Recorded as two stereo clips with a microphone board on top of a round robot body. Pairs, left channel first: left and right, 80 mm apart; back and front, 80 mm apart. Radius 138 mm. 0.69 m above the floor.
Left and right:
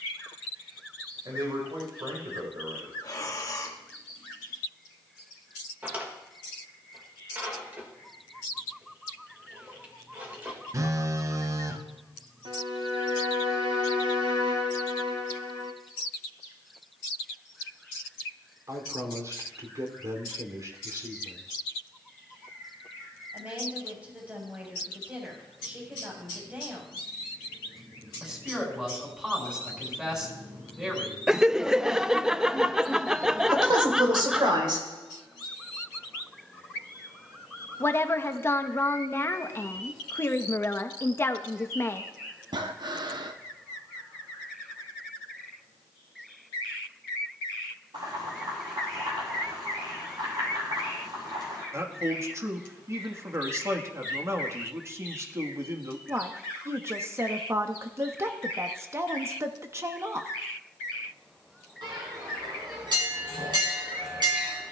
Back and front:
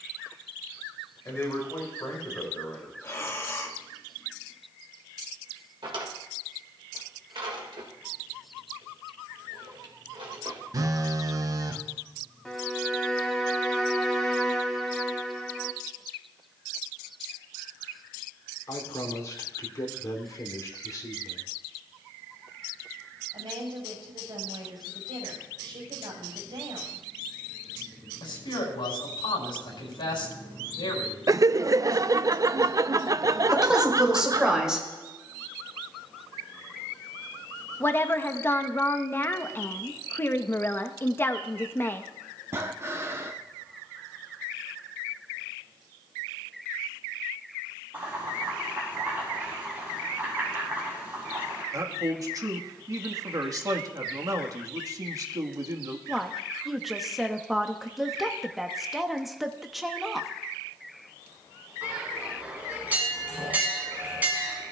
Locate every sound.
1.2 s a man speaking: 125° right, 4 m
3.0 s breathing: 125° left, 1.5 m
5.8 s a drawer: 25° right, 1.7 m
10.7 s a phone buzzing: 45° right, 0.8 m
12.4 s a violin: 100° right, 0.9 m
18.7 s a man speaking: 135° right, 2.5 m
23.3 s a woman speaking: 20° right, 4.5 m
28.2 s a man speaking: 170° right, 4.5 m
31.3 s laughter: 10° right, 0.5 m
33.5 s a woman speaking: 80° right, 2.5 m
37.8 s a woman speaking: 130° left, 0.9 m
42.5 s breathing: 60° right, 0.7 m
47.9 s boiling: 65° right, 5.5 m
51.7 s a man speaking: 40° right, 1.3 m
56.1 s a woman speaking: 90° right, 0.9 m
61.8 s a bell: 70° right, 4.5 m